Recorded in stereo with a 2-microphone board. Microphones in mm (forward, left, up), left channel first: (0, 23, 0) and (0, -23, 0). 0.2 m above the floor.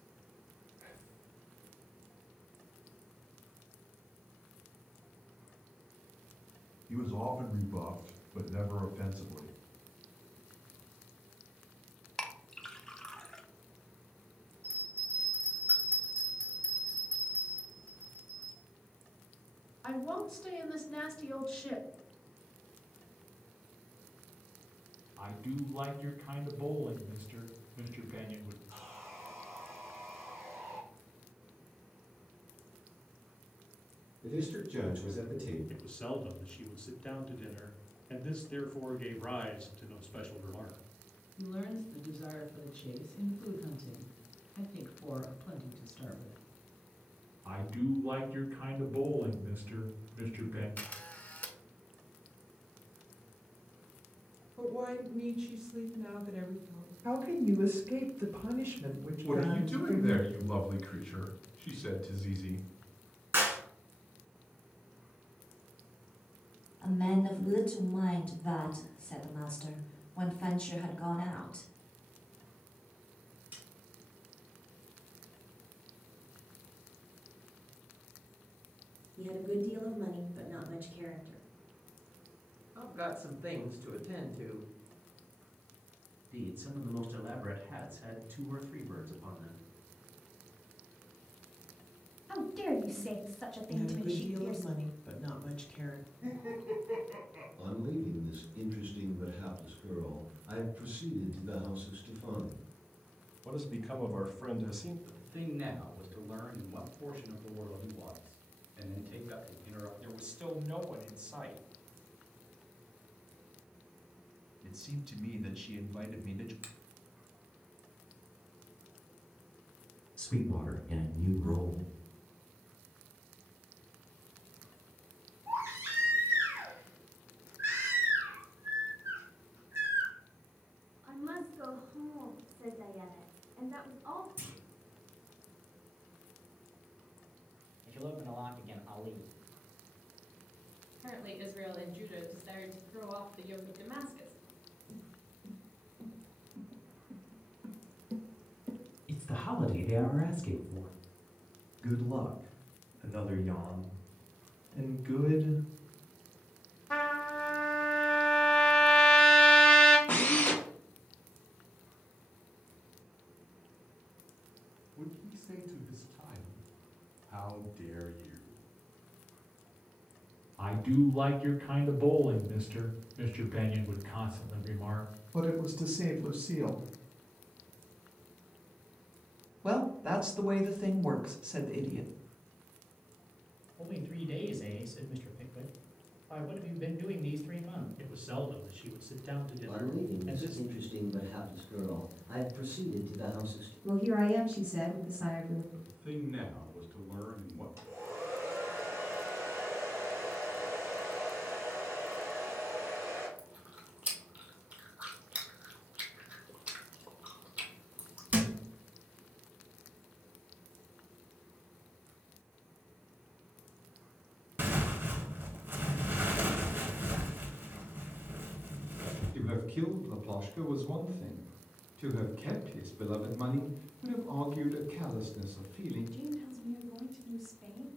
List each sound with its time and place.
0.8 s whispering: 65° right (ahead or behind), 2.5 m
6.9 s a man speaking: 30° right (ahead or behind), 1.8 m
12.2 s a clink: 15° left (ahead or behind), 0.6 m
14.6 s a bell: 70° right (ahead or behind), 2.5 m
19.8 s a woman speaking: 15° left (ahead or behind), 1.0 m
25.2 s a man speaking: 40° right (ahead or behind), 1.4 m
28.7 s sawing: 85° right, 2.5 m
34.2 s a man speaking: 35° right (ahead or behind), 1.5 m
35.7 s a man speaking: 25° left (ahead or behind), 1.0 m
41.4 s a woman speaking: 25° left (ahead or behind), 1.8 m
47.5 s a man speaking: 50° right (ahead or behind), 2.5 m
50.8 s a camera shutter: 40° left (ahead or behind), 0.6 m
54.6 s a woman speaking: 15° right (ahead or behind), 1.0 m
57.0 s a woman speaking: 65° right (ahead or behind), 2.5 m
59.2 s a man speaking: 10° left (ahead or behind), 1.5 m
63.3 s a clap: 60° right (ahead or behind), 2.5 m
66.8 s a woman speaking: 30° left (ahead or behind), 1.7 m
73.5 s a snare drum: 40° right (ahead or behind), 1.7 m
79.2 s a woman speaking: 40° right (ahead or behind), 3 m
82.8 s a woman speaking: 55° right (ahead or behind), 2.5 m
86.3 s a man speaking: 50° right (ahead or behind), 2.5 m
92.3 s a woman speaking: 5° left (ahead or behind), 1.4 m
93.7 s a woman speaking: 25° left (ahead or behind), 1.0 m
96.2 s laughter: 40° right (ahead or behind), 1.4 m
97.6 s a man speaking: 40° right (ahead or behind), 2.5 m
103.5 s a man speaking: 5° right (ahead or behind), 1.0 m
105.0 s a man speaking: 45° right (ahead or behind), 2.5 m
110.0 s a man speaking: 25° right (ahead or behind), 1.1 m
114.6 s a man speaking: 5° right (ahead or behind), 1.2 m
116.6 s a finger snap: 40° right (ahead or behind), 1.0 m
120.2 s a man speaking: 25° left (ahead or behind), 1.6 m
125.5 s a baby crying: 70° right (ahead or behind), 2.5 m
131.0 s a woman speaking: 50° right (ahead or behind), 2 m
134.4 s a clunk: 45° right (ahead or behind), 1.0 m
137.8 s a man speaking: 30° right (ahead or behind), 1.2 m
141.0 s a woman speaking: 40° right (ahead or behind), 2 m
144.9 s footsteps: 75° right (ahead or behind), 2.5 m; by 148.8 s centre (ahead or behind), 0.8 m
149.1 s a woman speaking: 35° left (ahead or behind), 1.4 m
151.8 s a man speaking: 20° right (ahead or behind), 1.0 m
156.9 s a trumpet: 15° left (ahead or behind), 1.5 m
160.1 s a drill: 40° left (ahead or behind), 0.9 m
165.0 s a man speaking: 30° right (ahead or behind), 1.8 m
170.6 s a man speaking: 20° right (ahead or behind), 1.6 m
175.3 s a woman speaking: 30° right (ahead or behind), 1.4 m
179.6 s a woman speaking: 20° right (ahead or behind), 1.0 m
183.8 s a man speaking: 10° left (ahead or behind), 1.2 m
188.0 s a man speaking: 25° right (ahead or behind), 1.0 m
189.7 s a man speaking: 55° right (ahead or behind), 2.5 m
193.8 s a woman speaking: 40° right (ahead or behind), 2 m
195.7 s a man speaking: 35° right (ahead or behind), 2.0 m
197.8 s a hair dryer: 80° right, 2.0 m
203.4 s chewing: 35° right (ahead or behind), 1.2 m
208.3 s a thud: 35° right (ahead or behind), 0.7 m
214.6 s tearing paper: 50° right (ahead or behind), 0.8 m
219.3 s a man speaking: 40° right (ahead or behind), 2 m
226.1 s a woman speaking: 5° left (ahead or behind), 1.3 m